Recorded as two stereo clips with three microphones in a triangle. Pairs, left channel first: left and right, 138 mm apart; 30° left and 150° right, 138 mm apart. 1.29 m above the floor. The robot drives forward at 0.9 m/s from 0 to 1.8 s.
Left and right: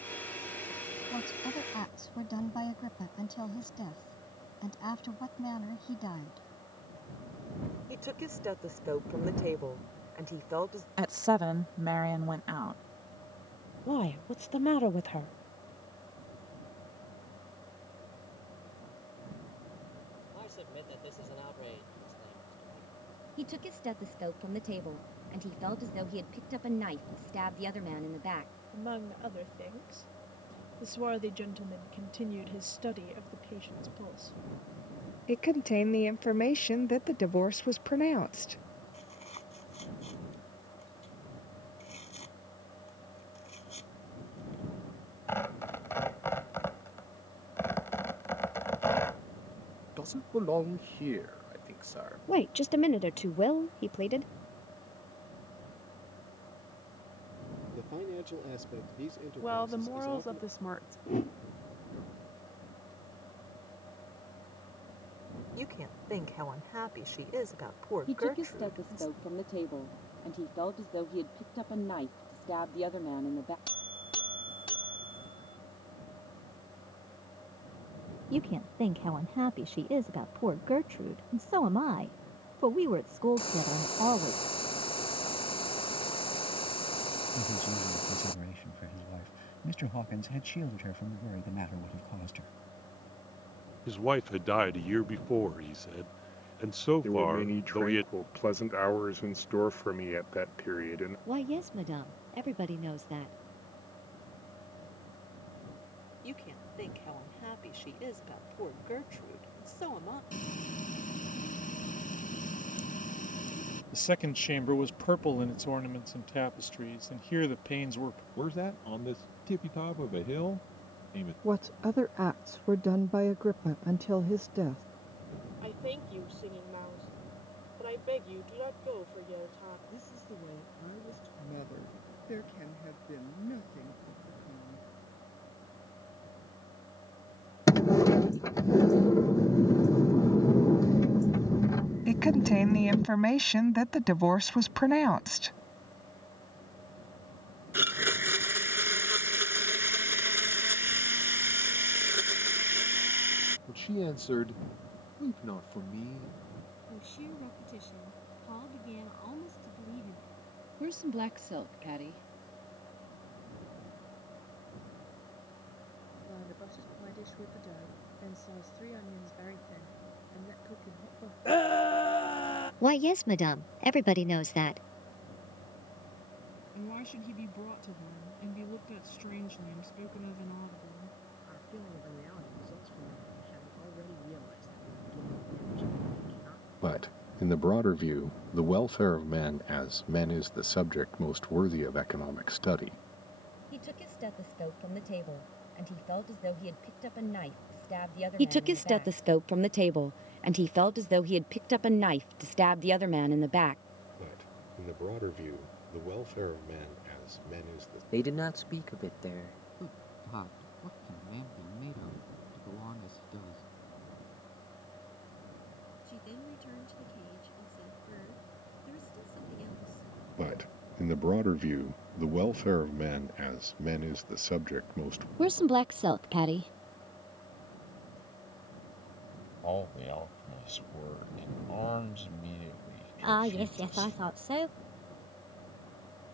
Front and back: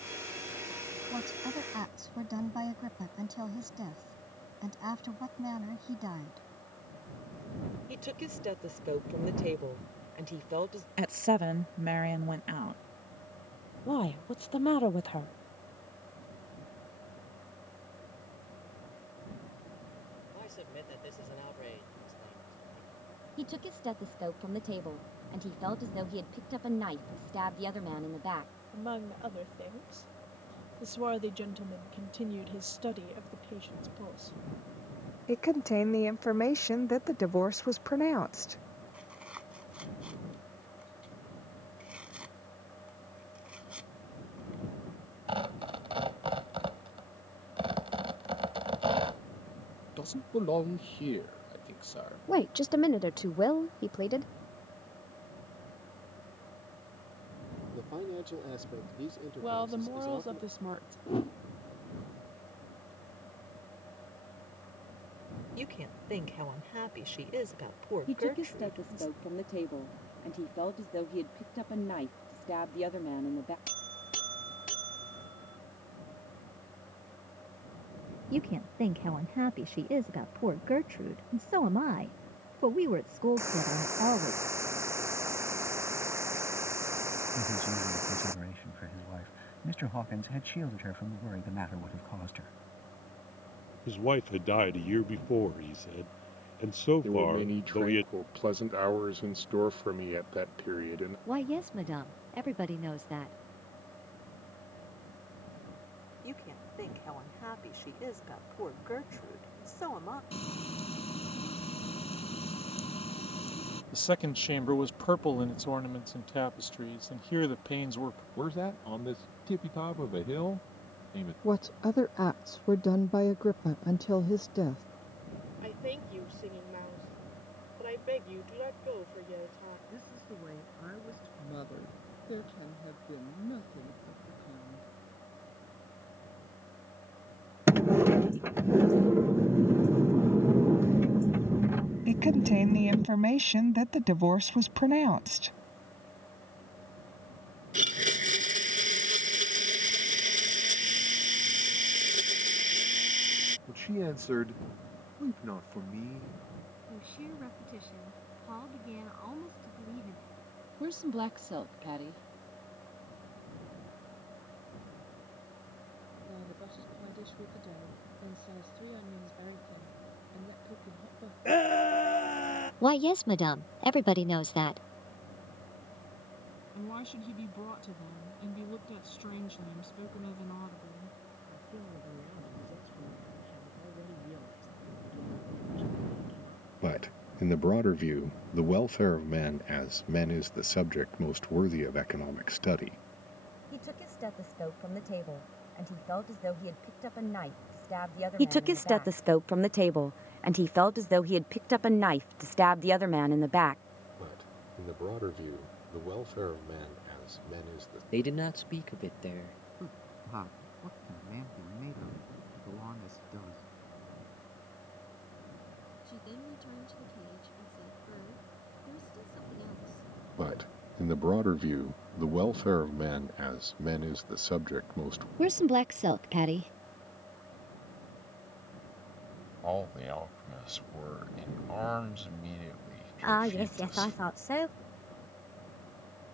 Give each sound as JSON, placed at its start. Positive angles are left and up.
{"t": 1.1, "sound": "a woman speaking", "azimuth_deg": 145}
{"t": 7.9, "sound": "a woman speaking", "azimuth_deg": -160}
{"t": 11.0, "sound": "a woman speaking", "azimuth_deg": -150}
{"t": 13.9, "sound": "a woman speaking", "azimuth_deg": 70}
{"t": 20.3, "sound": "a man speaking", "azimuth_deg": 50}
{"t": 23.4, "sound": "a woman speaking", "azimuth_deg": -95}
{"t": 28.7, "sound": "a woman speaking", "azimuth_deg": -105}
{"t": 35.3, "sound": "a woman speaking", "azimuth_deg": 95}
{"t": 38.9, "sound": "tearing paper", "azimuth_deg": 130}
{"t": 45.3, "sound": "tearing paper", "azimuth_deg": 160}
{"t": 50.0, "sound": "a man speaking", "azimuth_deg": -20}
{"t": 52.3, "sound": "a woman speaking", "azimuth_deg": 80}
{"t": 57.7, "sound": "a man speaking", "azimuth_deg": -100}
{"t": 59.4, "sound": "a woman speaking", "azimuth_deg": 165}
{"t": 61.1, "sound": "a whoosh", "azimuth_deg": 75}
{"t": 65.6, "sound": "a woman speaking", "azimuth_deg": -160}
{"t": 68.1, "sound": "a woman speaking", "azimuth_deg": 45}
{"t": 73.7, "sound": "a buzzer", "azimuth_deg": 40}
{"t": 78.3, "sound": "a woman speaking", "azimuth_deg": -135}
{"t": 83.4, "sound": "a hiss", "azimuth_deg": 140}
{"t": 87.3, "sound": "a man speaking", "azimuth_deg": 105}
{"t": 93.9, "sound": "a man speaking", "azimuth_deg": 0}
{"t": 97.0, "sound": "a man speaking", "azimuth_deg": 160}
{"t": 101.3, "sound": "a woman speaking", "azimuth_deg": -75}
{"t": 106.2, "sound": "a woman speaking", "azimuth_deg": 100}
{"t": 110.3, "sound": "frying", "azimuth_deg": 75}
{"t": 113.9, "sound": "a man speaking", "azimuth_deg": 80}
{"t": 118.4, "sound": "a man speaking", "azimuth_deg": 85}
{"t": 121.4, "sound": "a woman speaking", "azimuth_deg": -25}
{"t": 125.6, "sound": "a woman speaking", "azimuth_deg": -130}
{"t": 129.9, "sound": "a woman speaking", "azimuth_deg": 130}
{"t": 131.4, "sound": "a woman speaking", "azimuth_deg": 80}
{"t": 137.7, "sound": "a sliding door", "azimuth_deg": 145}
{"t": 142.1, "sound": "a woman speaking", "azimuth_deg": 180}
{"t": 147.7, "sound": "a blender", "azimuth_deg": -160}
{"t": 153.7, "sound": "a man speaking", "azimuth_deg": 140}
{"t": 156.9, "sound": "a woman speaking", "azimuth_deg": 130}
{"t": 160.8, "sound": "a woman speaking", "azimuth_deg": -95}
{"t": 166.3, "sound": "a woman speaking", "azimuth_deg": 155}
{"t": 171.4, "sound": "a shout", "azimuth_deg": 45}
{"t": 172.8, "sound": "a woman speaking", "azimuth_deg": 80}
{"t": 176.8, "sound": "a woman speaking", "azimuth_deg": 80}
{"t": 181.5, "sound": "a man speaking", "azimuth_deg": 175}
{"t": 186.8, "sound": "a man speaking", "azimuth_deg": 40}
{"t": 193.7, "sound": "a woman speaking", "azimuth_deg": 100}
{"t": 198.4, "sound": "a woman speaking", "azimuth_deg": -75}
{"t": 204.2, "sound": "a man speaking", "azimuth_deg": -100}
{"t": 208.1, "sound": "a man speaking", "azimuth_deg": 25}
{"t": 209.8, "sound": "a man speaking", "azimuth_deg": 140}
{"t": 216.1, "sound": "a woman speaking", "azimuth_deg": 85}
{"t": 220.4, "sound": "a man speaking", "azimuth_deg": -95}
{"t": 225.4, "sound": "a woman speaking", "azimuth_deg": -140}
{"t": 229.6, "sound": "a man speaking", "azimuth_deg": 125}
{"t": 233.2, "sound": "a woman speaking", "azimuth_deg": -45}